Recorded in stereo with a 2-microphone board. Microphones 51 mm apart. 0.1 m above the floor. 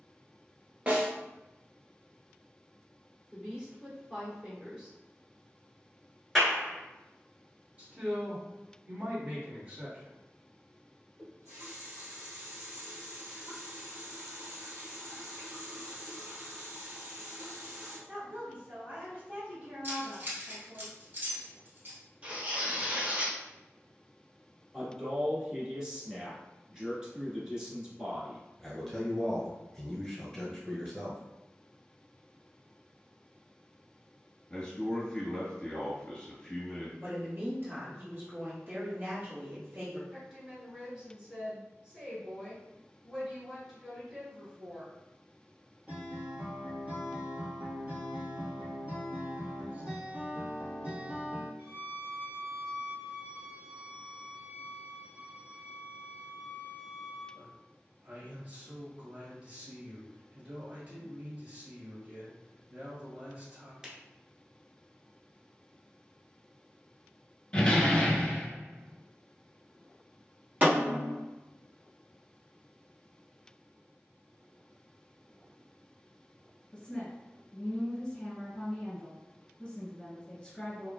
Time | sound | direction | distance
0.9 | a snare drum | 30° right (ahead or behind) | 1.0 m
3.3 | a woman speaking | 15° right (ahead or behind) | 1.1 m
6.3 | a clap | 5° right (ahead or behind) | 1.1 m
7.8 | a man speaking | 30° right (ahead or behind) | 1.6 m
11.2 | a running tap | 65° right (ahead or behind) | 1.8 m
18.1 | a woman speaking | 35° right (ahead or behind) | 1.8 m
19.8 | keys jangling | 45° right (ahead or behind) | 1.5 m
22.2 | tearing paper | 30° right (ahead or behind) | 1.1 m
24.7 | a man speaking | 15° right (ahead or behind) | 1.1 m
28.6 | a man speaking | 5° left (ahead or behind) | 1.2 m
34.5 | a man speaking | 15° left (ahead or behind) | 1.9 m
37.0 | a woman speaking | 50° right (ahead or behind) | 1.9 m
40.1 | a woman speaking | 15° right (ahead or behind) | 1.4 m
45.9 | a guitar | 35° right (ahead or behind) | 2.0 m
51.6 | a violin | 30° right (ahead or behind) | 0.9 m
57.4 | a man speaking | 30° right (ahead or behind) | 1.9 m
63.8 | a finger snap | 15° right (ahead or behind) | 1.0 m
67.5 | a door slam | 20° left (ahead or behind) | 0.8 m
70.6 | a snare drum | 35° right (ahead or behind) | 1.3 m
76.7 | a woman speaking | 15° left (ahead or behind) | 1.4 m